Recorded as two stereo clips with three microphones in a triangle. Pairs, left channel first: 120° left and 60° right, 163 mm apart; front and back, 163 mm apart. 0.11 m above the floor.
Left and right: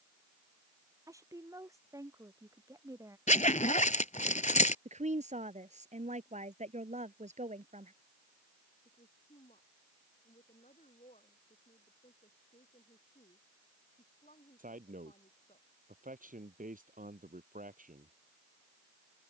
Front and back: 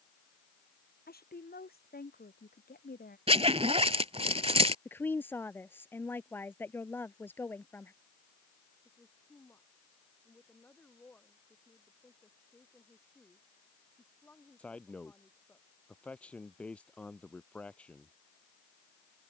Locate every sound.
1.1 s a woman speaking: 10° left
3.3 s a zipper: 140° left
4.8 s a woman speaking: 70° right
8.8 s a woman speaking: 80° left
14.6 s a man speaking: 80° right